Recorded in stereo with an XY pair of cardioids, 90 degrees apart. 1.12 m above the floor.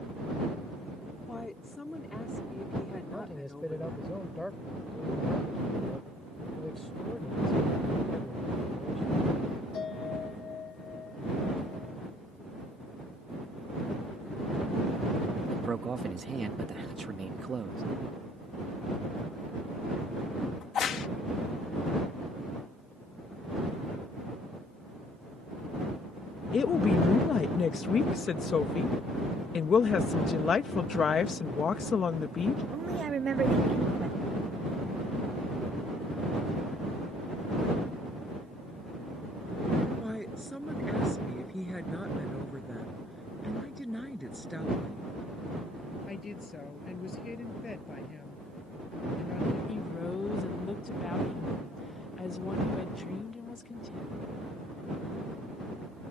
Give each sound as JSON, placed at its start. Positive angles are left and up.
{"t": 1.3, "sound": "a woman speaking", "azimuth_deg": 30}
{"t": 3.1, "sound": "a man speaking", "azimuth_deg": 10}
{"t": 9.7, "sound": "a bell", "azimuth_deg": 60}
{"t": 15.5, "sound": "a man speaking", "azimuth_deg": -45}
{"t": 20.6, "sound": "a crack", "azimuth_deg": 65}
{"t": 26.5, "sound": "a woman speaking", "azimuth_deg": 55}
{"t": 32.7, "sound": "a woman speaking", "azimuth_deg": -55}
{"t": 40.0, "sound": "a woman speaking", "azimuth_deg": 5}
{"t": 46.1, "sound": "a woman speaking", "azimuth_deg": 45}
{"t": 49.7, "sound": "a woman speaking", "azimuth_deg": 45}